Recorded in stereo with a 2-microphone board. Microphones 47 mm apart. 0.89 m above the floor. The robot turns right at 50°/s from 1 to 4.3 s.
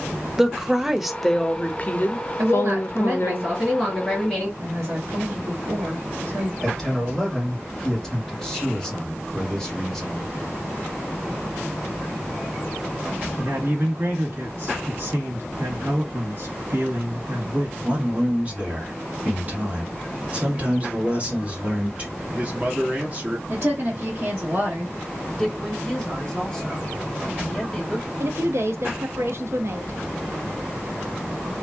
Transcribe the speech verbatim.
The Christ, they all repeated. I will not torment myself any longer by remaining as I've told you before. So at ten or eleven, he attempted suicide for this reason. He had even greater gifts, it seemed, than eloquence, feeling, and wit. One learns there, in time. Sometimes the lesson is learned too. His mother answered, It took in a few cans of water. Dick winked his eyes also. And yet they looked. In a few days, their preparations were made.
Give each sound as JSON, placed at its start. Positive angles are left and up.
{"t": 0.4, "sound": "a woman speaking", "azimuth_deg": -5, "distance_m": 0.5}
{"t": 2.4, "sound": "a woman speaking", "azimuth_deg": -85, "distance_m": 1.6}
{"t": 4.6, "sound": "a woman speaking", "side_deg": -65, "distance_m": 1.2}
{"t": 6.6, "sound": "a man speaking", "side_deg": 10, "distance_m": 2.0}
{"t": 13.4, "sound": "a man speaking", "side_deg": -50, "distance_m": 1.6}
{"t": 17.8, "sound": "a man speaking", "side_deg": -30, "distance_m": 1.7}
{"t": 22.2, "sound": "a man speaking", "side_deg": -30, "distance_m": 1.4}
{"t": 23.5, "sound": "a woman speaking", "side_deg": -40, "distance_m": 1.2}
{"t": 25.4, "sound": "a woman speaking", "side_deg": 10, "distance_m": 2.0}
{"t": 28.2, "sound": "a woman speaking", "side_deg": -60, "distance_m": 0.5}